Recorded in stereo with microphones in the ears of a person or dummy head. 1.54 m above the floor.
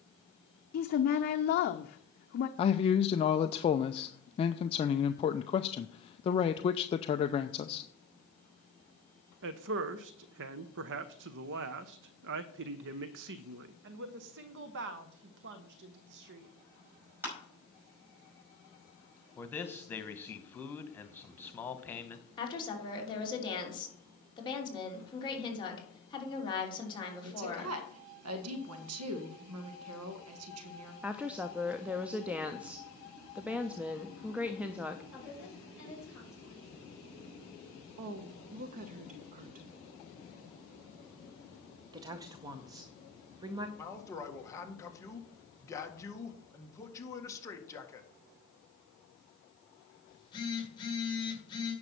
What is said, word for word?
He's the man I love, whom I... I have used in all its fullness, and concerning an important question, the right which the Charter grants us. At first, and perhaps to the last, I pitied him exceedingly. And with a single bound, he plunged into the stream. For this, they received food and some small payment. After supper, there was a dance. The bandsmen from Great Hintock having arrived some time before. It's a cut. A deep one, too, murmured Carol as he drew near. After supper, there was a dance. The bandsmen from Great Hintock. Of the risk and its consequences. Oh, look at her, Dugard. Get out at once. Bring my mouth, or I will handcuff you, gag you, and put you in a straitjacket.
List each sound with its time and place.
0.7 s a woman speaking: 55° left (ahead or behind), 0.6 m
2.6 s a man speaking: 30° left (ahead or behind), 0.5 m
9.4 s a man speaking: 60° right (ahead or behind), 0.8 m
13.8 s a woman speaking: 60° right (ahead or behind), 1.1 m
17.2 s crushing: 10° right (ahead or behind), 5.5 m
19.4 s a man speaking: 15° left (ahead or behind), 1.1 m
22.4 s a woman speaking: 25° left (ahead or behind), 3 m
27.2 s a woman speaking: 85° right, 1.7 m
31.0 s a woman speaking: 5° right (ahead or behind), 0.5 m
35.1 s a woman speaking: 5° right (ahead or behind), 6 m
38.0 s a woman speaking: 40° right (ahead or behind), 0.9 m
41.9 s a woman speaking: 15° right (ahead or behind), 0.6 m
43.8 s a woman speaking: 15° left (ahead or behind), 1.7 m
50.1 s a phone buzzing: 25° left (ahead or behind), 3 m